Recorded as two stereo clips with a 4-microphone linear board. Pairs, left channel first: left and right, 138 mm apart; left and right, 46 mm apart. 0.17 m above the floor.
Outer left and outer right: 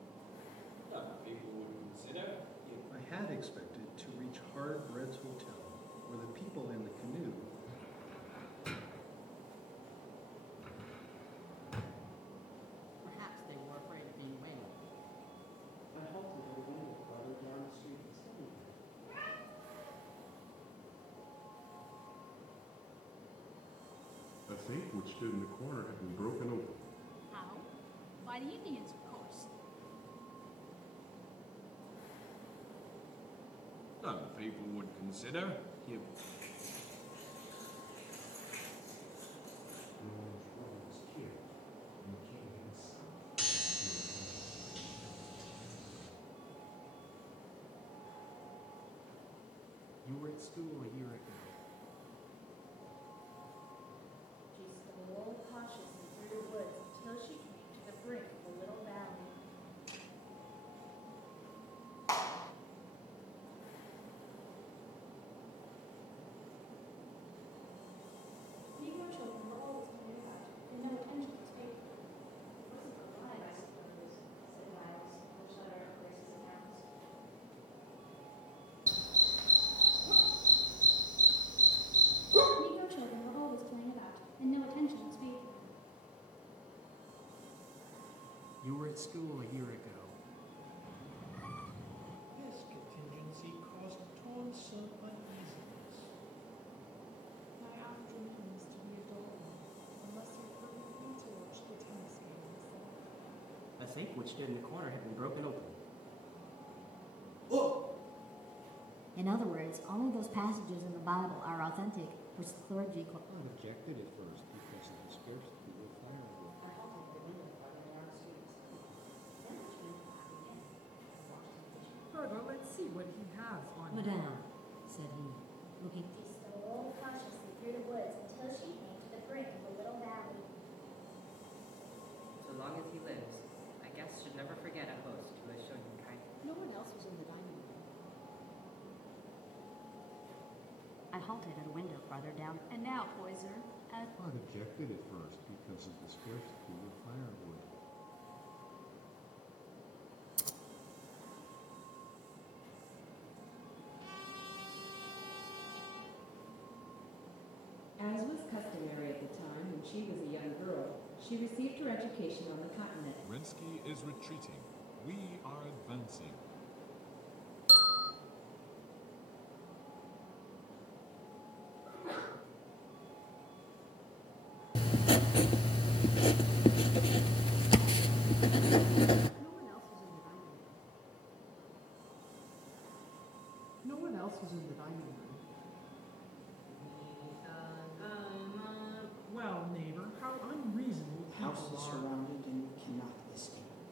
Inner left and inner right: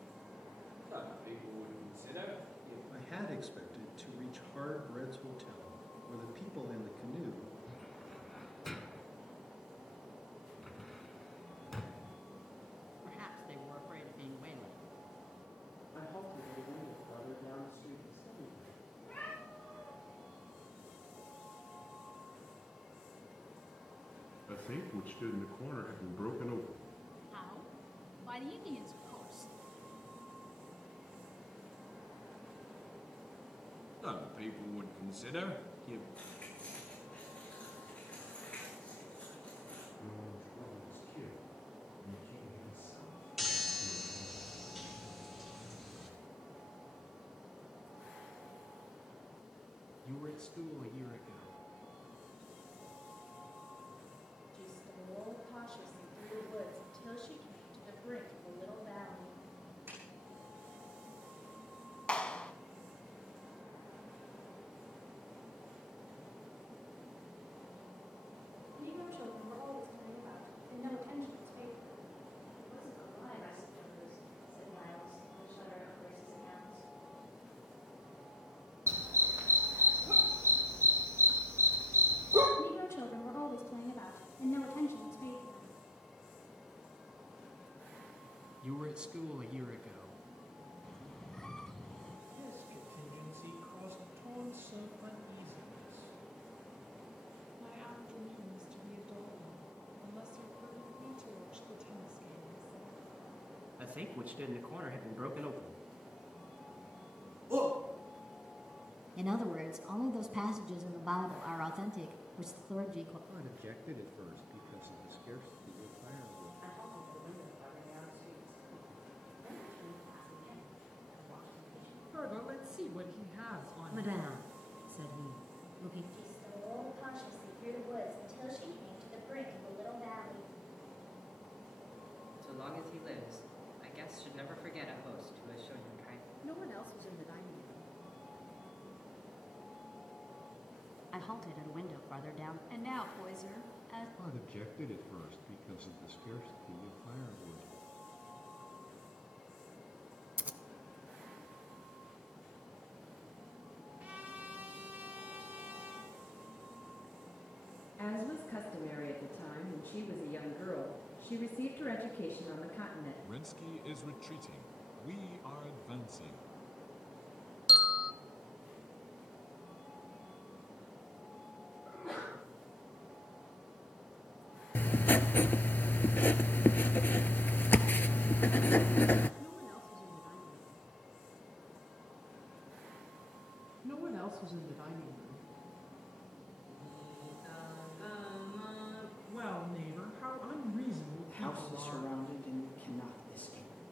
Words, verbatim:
I had expected to reach Hard Red's Hotel, where the people in the canoe perhaps they were afraid of being waylaid. I hope that they went further down the street to city. A safe which stood in the corner had been broken open. How? By the Indians, of course. Some people would consider you. You were at school a year ago. She stole cautiously through the woods until she came to the brink of the little valley. Negro children were always coming about, and no attention was paid to them. It wasn't a lie, I suppose, said Miles, with a shudder of Grace's accounts. Negro children were always playing about, and no attention was paid to them. You were at school a year ago. Yes, he caused all some uneasiness. My aunt means to be a dog, unless you're perfectly to watch the tennis games. A safe which stood in the corner had been broken open. Oh! In other words, only those passages in the Bible are authentic, which the clergy cl- I objected at first because of the scarcity of firewood. I hope they went further down the street. Further, let's see what he has on Madame, said he, looking. She stole cautiously through the woods until she came to the brink of the little valley. So long as he lives, I guess should never forget a host who has shown him kindness. No one else was in the dining room. I halted at a window farther down. And now, Poyser, as... I objected at first because of the scarcity of firewood. As was customary at the time when she was a young girl, she received her education on the continent. Rensky is retreating. We are advancing. No one else was in the dining room. Well, neighbor, how unreasonable people are. House is surrounded and cannot escape.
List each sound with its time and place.
0.9 s a man speaking: 75° right (ahead or behind), 5.5 m
2.9 s a man speaking: 5° right (ahead or behind), 3 m
7.7 s a cupboard door: 5° left (ahead or behind), 1.2 m
13.0 s a woman speaking: 30° right (ahead or behind), 1.2 m
15.9 s a woman speaking: 70° left (ahead or behind), 5 m
19.0 s a cat meowing: 25° left (ahead or behind), 7 m
24.5 s a man speaking: 35° left (ahead or behind), 1.8 m
27.3 s a woman speaking: 5° right (ahead or behind), 1.5 m
34.0 s a man speaking: 5° right (ahead or behind), 1.8 m
36.1 s keys jangling: 25° left (ahead or behind), 8 m
40.0 s a man speaking: 45° left (ahead or behind), 5.5 m
43.4 s a chime: 5° right (ahead or behind), 4.5 m
50.0 s a man speaking: 15° left (ahead or behind), 1.2 m
54.5 s a woman speaking: 15° left (ahead or behind), 6 m
59.9 s a clap: 50° right (ahead or behind), 7.5 m
62.1 s a clap: 25° left (ahead or behind), 1.0 m
68.8 s a woman speaking: 65° right (ahead or behind), 7 m
72.6 s a woman speaking: 25° left (ahead or behind), 7.5 m
78.9 s a dog barking: 80° right, 3 m
82.6 s a woman speaking: 80° left, 6.5 m
88.6 s a man speaking: 20° right (ahead or behind), 1.2 m
90.8 s a squeak: 10° left (ahead or behind), 0.8 m
92.3 s a man speaking: 65° right (ahead or behind), 3.5 m
97.6 s a woman speaking: 20° right (ahead or behind), 3.5 m
103.8 s a man speaking: 35° right (ahead or behind), 2 m
107.5 s a shout: 65° right (ahead or behind), 7.5 m
109.2 s a woman speaking: 15° right (ahead or behind), 1.2 m
113.3 s a man speaking: 55° right (ahead or behind), 2.0 m
116.6 s a woman speaking: 50° right (ahead or behind), 9.5 m
122.1 s a man speaking: 15° right (ahead or behind), 2 m
123.9 s a woman speaking: 45° right (ahead or behind), 2.0 m
126.1 s a woman speaking: 15° right (ahead or behind), 9 m
132.4 s a man speaking: 15° right (ahead or behind), 3.5 m
136.4 s a woman speaking: 45° left (ahead or behind), 2 m
141.1 s a woman speaking: 10° left (ahead or behind), 1.1 m
142.7 s a woman speaking: 10° left (ahead or behind), 1.3 m
144.2 s a man speaking: 25° left (ahead or behind), 1.4 m
150.4 s scissors: 35° right (ahead or behind), 0.6 m
154.0 s a trumpet: 35° right (ahead or behind), 3.5 m
158.0 s a woman speaking: 55° left (ahead or behind), 3 m
163.2 s a man speaking: 5° left (ahead or behind), 1.1 m
167.7 s a bell: 15° right (ahead or behind), 0.8 m
171.8 s a sneeze: 10° left (ahead or behind), 9.5 m
174.8 s writing: 45° left (ahead or behind), 0.6 m
179.4 s a woman speaking: 25° left (ahead or behind), 1.7 m
183.8 s a woman speaking: 20° right (ahead or behind), 2.0 m
186.7 s singing: 15° left (ahead or behind), 8.5 m
189.3 s a woman speaking: 5° right (ahead or behind), 2.5 m
191.3 s a man speaking: 35° left (ahead or behind), 4 m